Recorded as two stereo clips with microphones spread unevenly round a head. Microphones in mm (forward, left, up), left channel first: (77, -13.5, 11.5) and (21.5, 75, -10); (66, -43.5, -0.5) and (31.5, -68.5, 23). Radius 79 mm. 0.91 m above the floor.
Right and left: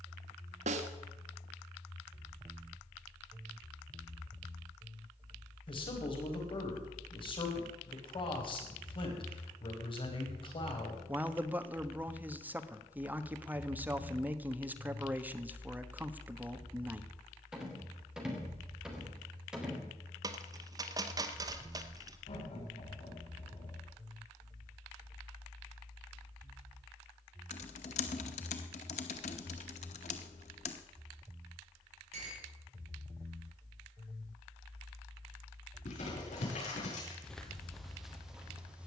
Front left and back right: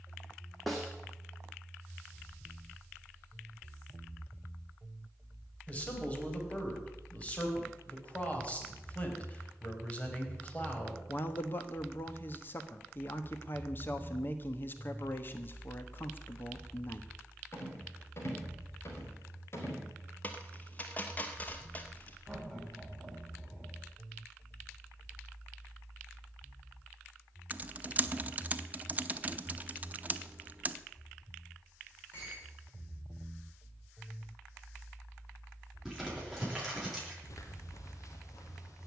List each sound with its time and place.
0.7 s a snare drum: 125° left, 1.3 m
5.7 s a man speaking: 20° right, 4.5 m
11.1 s a man speaking: 50° left, 1.2 m
17.5 s a rattle: 40° left, 4 m
20.2 s a dropped coin: 140° left, 0.9 m
22.3 s laughter: 35° right, 8.5 m
27.5 s typing on a keyboard: 95° right, 0.9 m
32.1 s a clink: 105° left, 5 m
35.9 s crumpling: 55° right, 8 m
37.2 s footsteps: 20° left, 1.9 m; by 38.9 s 40° left, 2.5 m